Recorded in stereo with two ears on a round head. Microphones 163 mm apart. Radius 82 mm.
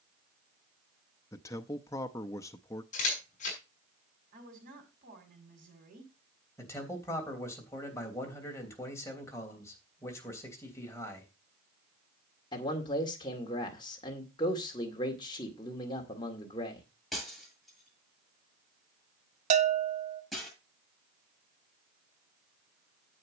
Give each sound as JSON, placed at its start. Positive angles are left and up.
{"t": 1.3, "sound": "a man speaking", "side_deg": 15, "distance_m": 0.6}
{"t": 2.9, "sound": "a camera shutter", "side_deg": 45, "distance_m": 6.5}
{"t": 4.3, "sound": "a woman speaking", "side_deg": -45, "distance_m": 5.5}
{"t": 6.6, "sound": "a man speaking", "side_deg": 15, "distance_m": 3.0}
{"t": 12.5, "sound": "a man speaking", "side_deg": 25, "distance_m": 2.0}
{"t": 17.1, "sound": "breaking glass", "side_deg": 0, "distance_m": 7.5}
{"t": 19.5, "sound": "a bell", "side_deg": -40, "distance_m": 0.8}